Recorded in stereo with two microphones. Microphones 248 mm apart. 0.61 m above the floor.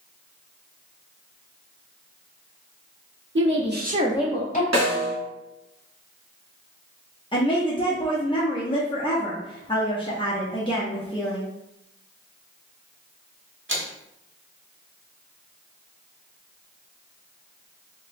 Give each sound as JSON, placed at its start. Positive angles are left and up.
{"t": 3.4, "sound": "a woman speaking", "side_deg": -50, "distance_m": 1.3}
{"t": 4.7, "sound": "a snare drum", "side_deg": -85, "distance_m": 1.9}
{"t": 7.3, "sound": "a woman speaking", "side_deg": 20, "distance_m": 0.7}
{"t": 13.7, "sound": "a man speaking", "side_deg": -55, "distance_m": 1.3}